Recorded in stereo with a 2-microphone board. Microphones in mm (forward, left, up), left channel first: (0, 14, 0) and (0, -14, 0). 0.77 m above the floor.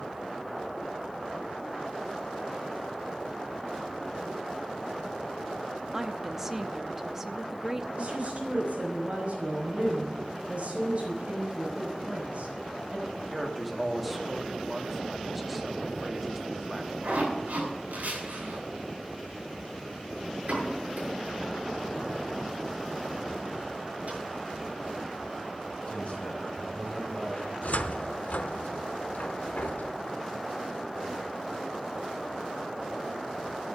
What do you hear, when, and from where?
5.9 s a woman speaking: 10° right (ahead or behind), 0.8 m
8.0 s a woman speaking: 50° right (ahead or behind), 5.5 m
13.1 s a man speaking: centre (ahead or behind), 1.8 m
17.0 s a zipper: 75° right (ahead or behind), 6.5 m
20.5 s a pop: 60° right (ahead or behind), 7 m
25.9 s a man speaking: 55° left (ahead or behind), 4.5 m
27.6 s a cupboard door: 65° left (ahead or behind), 0.7 m